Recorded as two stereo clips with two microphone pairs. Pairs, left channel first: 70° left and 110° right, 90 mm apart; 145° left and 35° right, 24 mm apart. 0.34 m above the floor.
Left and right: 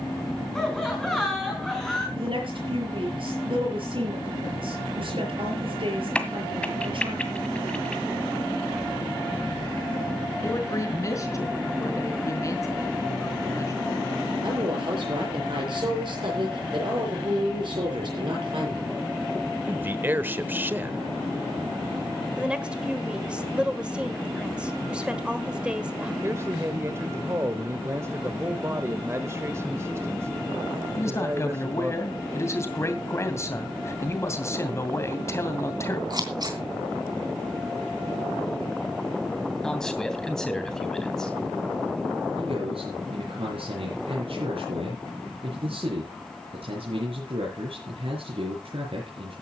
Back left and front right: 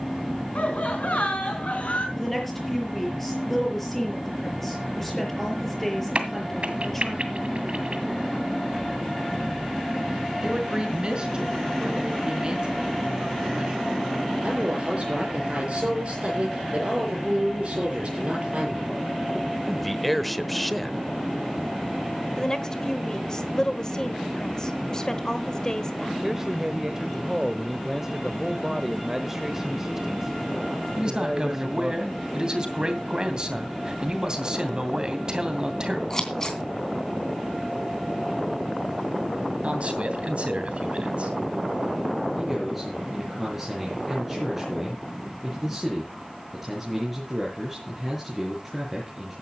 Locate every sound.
0.6 s laughter: 155° left, 4 m
2.2 s a woman speaking: 130° right, 6.5 m
6.2 s a crack: 5° right, 1.8 m
10.4 s a woman speaking: 20° left, 4 m
14.4 s a woman speaking: 75° right, 7.5 m
19.7 s a man speaking: 125° right, 0.8 m
22.4 s a woman speaking: 175° right, 1.5 m
26.2 s a man speaking: 90° right, 1.1 m
30.9 s a man speaking: 15° left, 2.5 m
36.1 s scissors: 150° right, 3 m
39.6 s a man speaking: 10° right, 2.5 m
42.4 s a man speaking: 115° right, 5.5 m